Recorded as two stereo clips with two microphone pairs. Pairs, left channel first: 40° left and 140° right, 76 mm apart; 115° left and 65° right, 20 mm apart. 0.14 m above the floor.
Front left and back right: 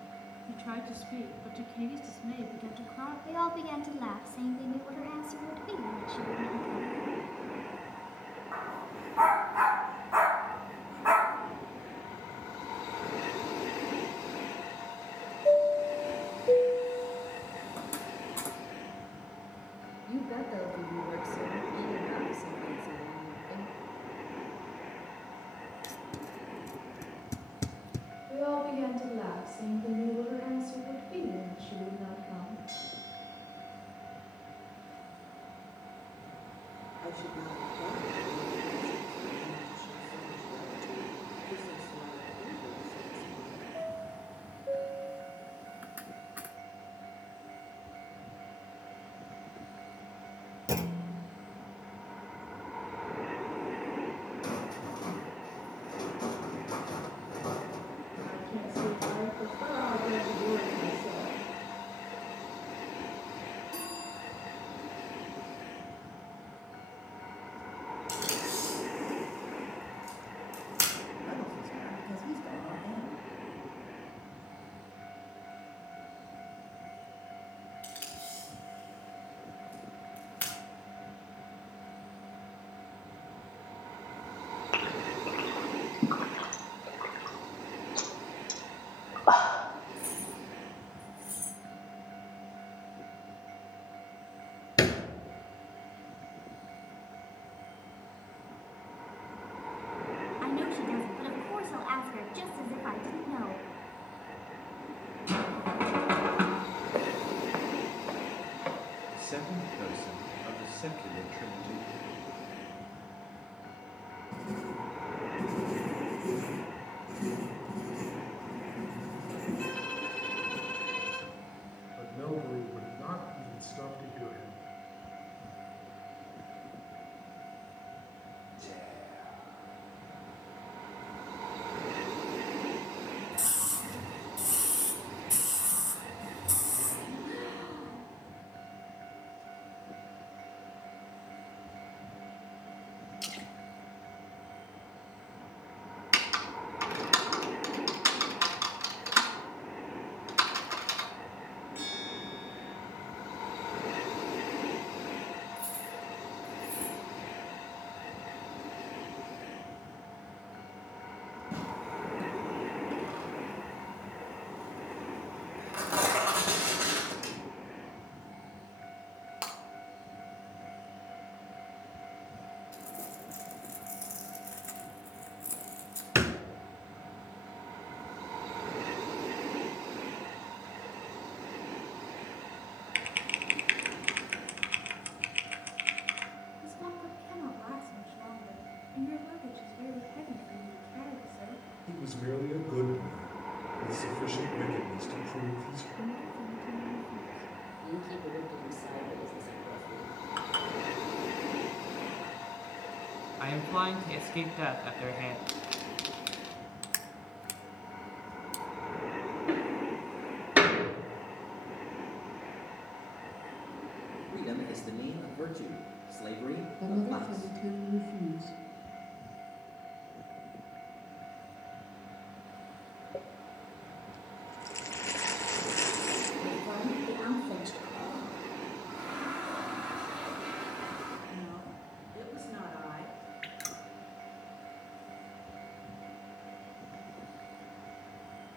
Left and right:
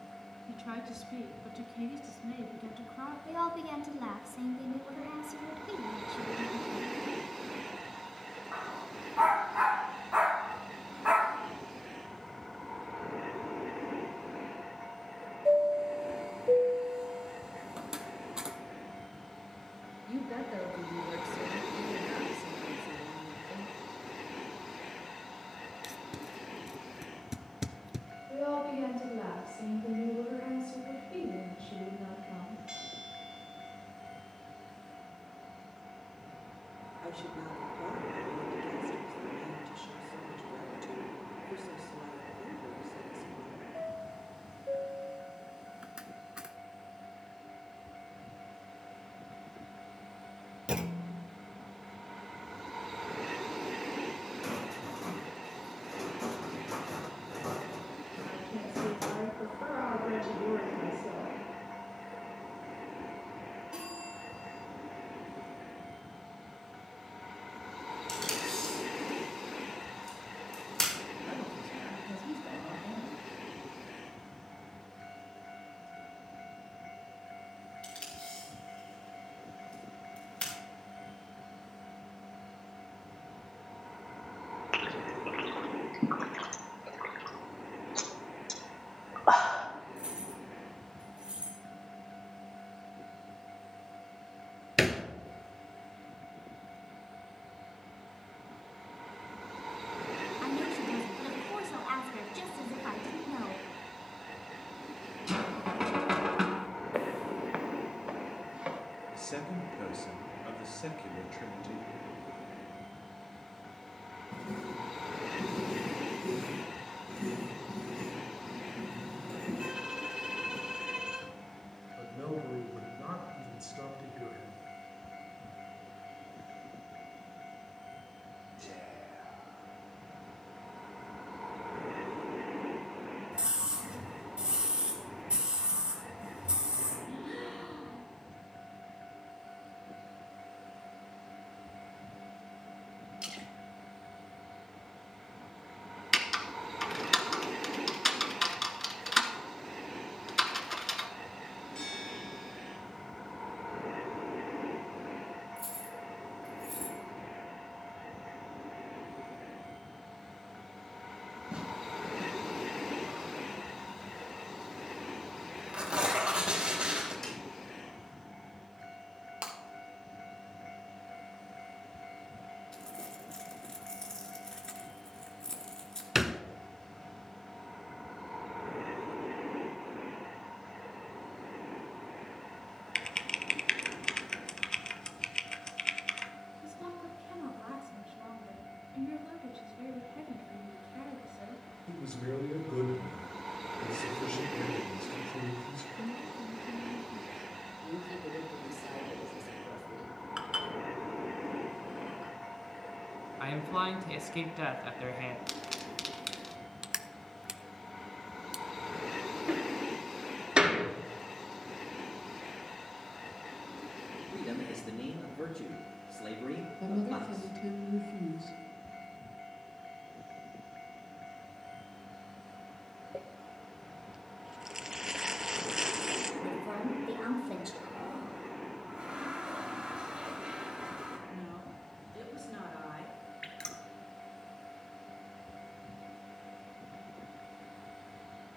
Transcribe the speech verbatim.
He tried to speak, but to Katie's dismay began to cry. They all began to laugh, saying they knew what her answer would be, and she would never come. You bet that'll be you work so much you're not They all began to laugh, saying they knew what her answer would be, and she would not come. I should not have done it. Second person of the secular Trinity. But Melbury would not even stop to hear him. He was merely a good man, with sufficient wickedness to prove his point. You think the wickedness side of this is I am flying to escape death at their hands. Freedom is the name of virtue. Slavery, another can refuse.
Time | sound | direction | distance
0.5 | a woman speaking | 105° right | 1.5 m
3.2 | a woman speaking | 15° right | 1.3 m
8.5 | a dog barking | 90° right | 3 m
15.4 | a chime | 20° right | 1.2 m
20.1 | a woman speaking | 15° left | 2 m
25.8 | tape being pulled | straight ahead | 0.6 m
28.3 | a woman speaking | 140° left | 6 m
32.7 | a bell | 115° right | 7 m
37.0 | a woman speaking | straight ahead | 4 m
43.7 | a chime | 85° right | 0.7 m
50.7 | a clunk | 105° right | 0.6 m
54.4 | a rattle | 20° left | 1.5 m
58.2 | a woman speaking | 135° right | 2.5 m
63.7 | a bell | 110° right | 7 m
68.1 | tape being pulled | 170° left | 6 m
71.2 | a man speaking | 70° left | 3 m
77.8 | tape being pulled | 100° left | 4.5 m
84.7 | a gasp | 50° left | 1.8 m
90.0 | keys jangling | 80° right | 2.5 m
94.8 | a thud | 20° left | 1.1 m
100.4 | a woman speaking | 165° right | 1.3 m
105.3 | knocking | 120° right | 1.1 m
106.9 | footsteps | 170° right | 0.7 m
109.1 | a man speaking | 155° left | 2 m
114.3 | writing | 135° left | 6.5 m
119.6 | a violin | 30° right | 3 m
122.0 | a man speaking | 25° right | 2.5 m
128.6 | whispering | 170° right | 7 m
133.3 | a scream | 55° right | 4 m
137.1 | a gasp | 170° left | 7 m
143.2 | a splash | 50° right | 4 m
146.1 | typing on a keyboard | 175° right | 1.5 m
151.8 | a bell | 155° left | 7.5 m
155.6 | keys jangling | 165° right | 3.5 m
161.5 | tearing paper | 85° right | 5 m
167.2 | a snare drum | 170° left | 6 m
169.4 | breaking glass | 70° right | 1.8 m
172.7 | crumpling | 75° left | 2 m
176.2 | a thud | 145° right | 0.8 m
182.9 | typing on a keyboard | 155° left | 0.7 m
186.6 | a woman speaking | 90° right | 2 m
191.9 | a man speaking | 115° left | 3.5 m
196.0 | a woman speaking | 95° right | 1.6 m
197.8 | a woman speaking | 160° right | 5.5 m
200.4 | dishes clattering | 105° right | 1.3 m
203.4 | a man speaking | 165° right | 1.0 m
205.5 | a pop | 165° left | 1.2 m
206.8 | crushing | 105° right | 0.5 m
209.5 | a door slam | 80° right | 4.5 m
214.3 | a man speaking | 65° left | 3.5 m
216.8 | a woman speaking | straight behind | 2.5 m
223.1 | crumpling | 10° right | 0.7 m
226.4 | a woman speaking | 135° right | 5 m
227.8 | a toilet flushing | 70° right | 4 m
231.3 | a woman speaking | 175° left | 2.5 m
233.4 | dripping | 125° left | 1.4 m